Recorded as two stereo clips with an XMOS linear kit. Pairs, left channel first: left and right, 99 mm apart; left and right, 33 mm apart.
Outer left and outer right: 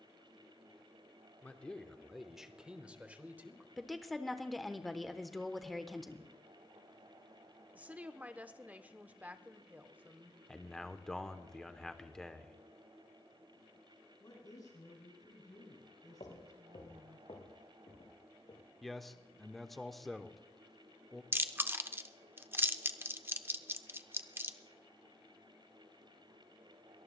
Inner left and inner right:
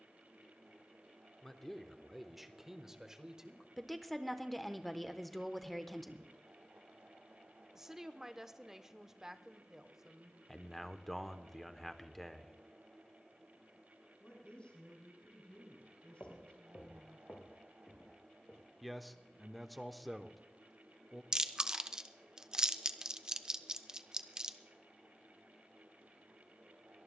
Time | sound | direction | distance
1.4 | a man speaking | 15° left (ahead or behind) | 0.8 m
3.8 | a woman speaking | centre (ahead or behind) | 0.9 m
7.8 | a woman speaking | 15° right (ahead or behind) | 0.8 m
10.5 | a man speaking | 5° left (ahead or behind) | 0.8 m
14.2 | a woman speaking | 40° left (ahead or behind) | 8 m
16.2 | footsteps | 80° left | 3.5 m
18.8 | a man speaking | centre (ahead or behind) | 0.7 m
21.3 | chewing | 25° right (ahead or behind) | 0.6 m